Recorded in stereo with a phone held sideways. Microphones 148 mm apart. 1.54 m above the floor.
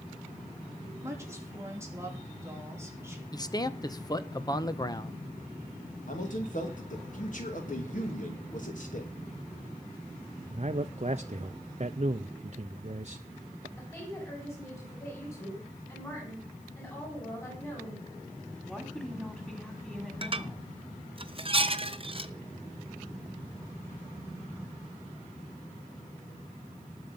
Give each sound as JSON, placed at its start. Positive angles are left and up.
{"t": 1.0, "sound": "a woman speaking", "side_deg": -20, "distance_m": 3.5}
{"t": 3.3, "sound": "a man speaking", "side_deg": 25, "distance_m": 0.8}
{"t": 6.1, "sound": "a man speaking", "side_deg": 60, "distance_m": 2.5}
{"t": 10.5, "sound": "a man speaking", "side_deg": -50, "distance_m": 0.5}
{"t": 13.8, "sound": "a woman speaking", "side_deg": 20, "distance_m": 7.0}
{"t": 18.6, "sound": "a woman speaking", "side_deg": 5, "distance_m": 3.5}
{"t": 20.2, "sound": "dishes clattering", "side_deg": -40, "distance_m": 0.6}